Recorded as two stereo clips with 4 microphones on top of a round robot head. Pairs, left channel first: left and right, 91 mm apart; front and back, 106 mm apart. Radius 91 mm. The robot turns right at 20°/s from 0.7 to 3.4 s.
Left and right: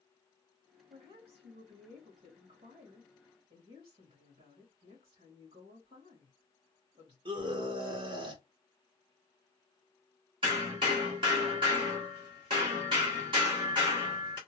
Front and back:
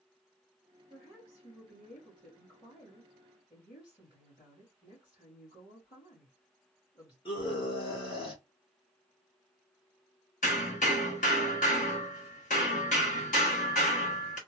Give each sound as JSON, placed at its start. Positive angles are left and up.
{"t": 0.9, "sound": "a woman speaking", "azimuth_deg": -110, "distance_m": 2.0}
{"t": 7.2, "sound": "a scream", "azimuth_deg": -50, "distance_m": 1.6}
{"t": 10.4, "sound": "hammering", "azimuth_deg": -35, "distance_m": 1.2}